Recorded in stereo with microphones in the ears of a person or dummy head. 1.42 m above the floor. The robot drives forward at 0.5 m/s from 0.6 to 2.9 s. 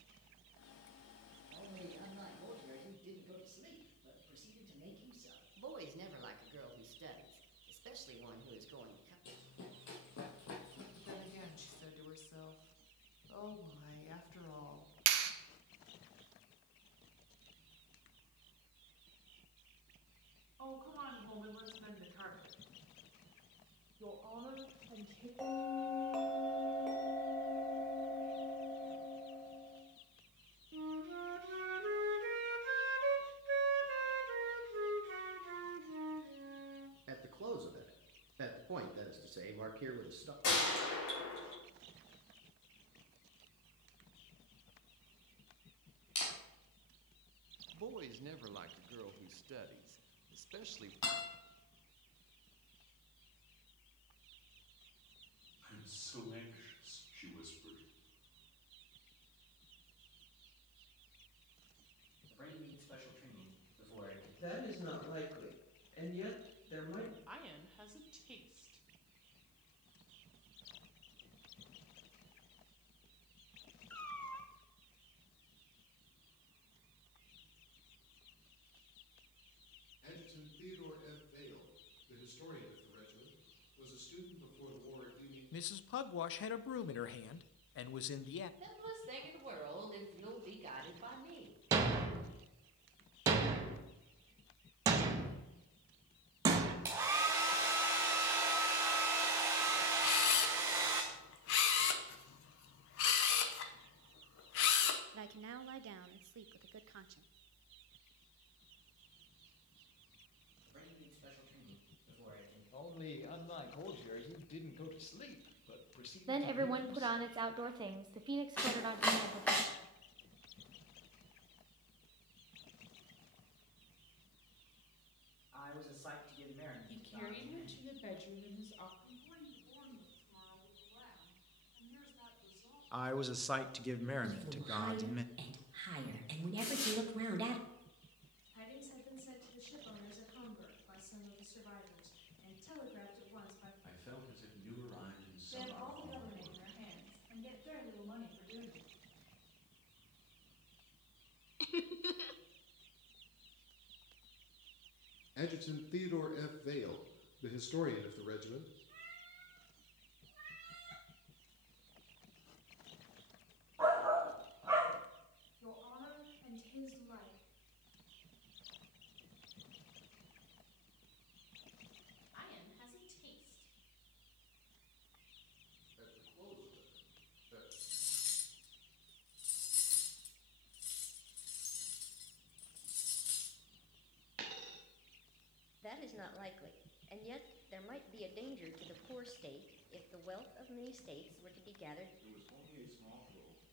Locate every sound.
1.5 s a man speaking: 60° right (ahead or behind), 1.2 m; by 5.5 s 40° right (ahead or behind), 1.6 m
5.6 s a woman speaking: 75° right (ahead or behind), 1.1 m
9.2 s running footsteps: 50° left (ahead or behind), 2 m; by 11.8 s 55° left (ahead or behind), 3 m
10.9 s a woman speaking: 65° left (ahead or behind), 1.5 m
15.1 s a clap: 60° right (ahead or behind), 0.6 m
20.6 s a woman speaking: 75° right (ahead or behind), 2 m
24.0 s a woman speaking: 25° right (ahead or behind), 0.7 m
25.4 s a bell: centre (ahead or behind), 1.2 m
30.7 s a flute: 50° right (ahead or behind), 0.8 m
37.1 s a man speaking: 75° right (ahead or behind), 0.9 m
40.4 s a gunshot: 65° left (ahead or behind), 4 m
46.1 s a camera shutter: 20° left (ahead or behind), 1.2 m
47.7 s a woman speaking: 75° right (ahead or behind), 0.5 m
51.0 s a guitar: 15° left (ahead or behind), 4.5 m
55.6 s a man speaking: 5° left (ahead or behind), 3.5 m
62.3 s a man speaking: 5° left (ahead or behind), 3.5 m
64.4 s a woman speaking: 25° left (ahead or behind), 2 m
67.3 s a woman speaking: 10° right (ahead or behind), 0.8 m
73.9 s a cat meowing: 5° left (ahead or behind), 0.6 m
80.0 s a man speaking: 35° left (ahead or behind), 4 m
85.5 s a man speaking: 70° left (ahead or behind), 0.6 m
88.6 s a woman speaking: 35° right (ahead or behind), 1.6 m
91.7 s a thud: 20° right (ahead or behind), 0.7 m
96.8 s a hair dryer: 15° right (ahead or behind), 0.8 m
100.0 s a camera shutter: 55° left (ahead or behind), 0.7 m
105.1 s a woman speaking: 70° right (ahead or behind), 0.5 m
110.7 s a man speaking: 45° right (ahead or behind), 3 m
112.7 s a man speaking: 25° left (ahead or behind), 1.0 m
116.3 s a woman speaking: 25° right (ahead or behind), 0.6 m
118.6 s chopping: 5° left (ahead or behind), 0.7 m
125.5 s a man speaking: centre (ahead or behind), 3 m
126.9 s a woman speaking: 35° left (ahead or behind), 1.6 m
129.0 s a woman speaking: 70° left (ahead or behind), 4 m
132.9 s a man speaking: centre (ahead or behind), 0.6 m
134.2 s a woman speaking: 25° right (ahead or behind), 1.4 m
136.6 s tearing paper: 60° left (ahead or behind), 4 m
138.5 s a woman speaking: 60° left (ahead or behind), 4.5 m
143.8 s a man speaking: 5° left (ahead or behind), 2.5 m
145.5 s a woman speaking: centre (ahead or behind), 3.5 m
151.6 s laughter: 15° left (ahead or behind), 0.5 m
155.4 s a man speaking: 60° left (ahead or behind), 0.7 m
158.9 s a cat meowing: 25° right (ahead or behind), 0.9 m
163.8 s a shout: 15° right (ahead or behind), 0.9 m
165.6 s a woman speaking: 70° left (ahead or behind), 1.9 m
172.3 s a woman speaking: 50° left (ahead or behind), 1.9 m
176.0 s a man speaking: 20° right (ahead or behind), 2.5 m
177.7 s cutlery clinking: 60° left (ahead or behind), 1.1 m
184.4 s a dropped coin: 35° right (ahead or behind), 1.0 m
185.8 s a woman speaking: centre (ahead or behind), 0.8 m
192.2 s a man speaking: 45° right (ahead or behind), 2.5 m